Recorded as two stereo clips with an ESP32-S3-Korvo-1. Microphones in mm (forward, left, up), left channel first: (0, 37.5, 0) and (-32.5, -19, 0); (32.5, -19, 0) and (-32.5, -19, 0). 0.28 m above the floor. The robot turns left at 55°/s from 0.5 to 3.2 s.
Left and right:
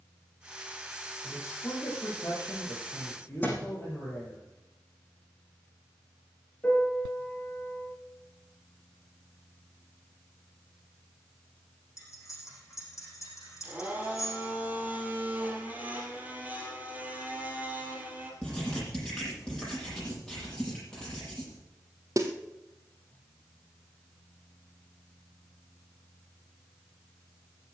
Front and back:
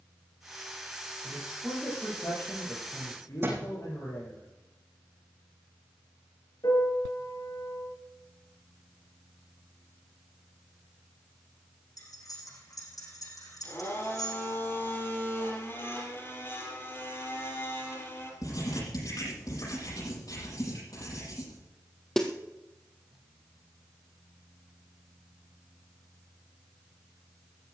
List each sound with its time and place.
1.2 s a man speaking: 125° left, 6 m; by 4.4 s 15° left, 6 m
3.4 s a thud: 125° left, 6 m
6.6 s a piano: 5° right, 6 m
12.0 s cutlery clinking: 20° left, 8 m
13.6 s a blender: 50° right, 4.5 m
18.4 s writing: 20° right, 8 m
22.2 s a snare drum: 85° right, 1.9 m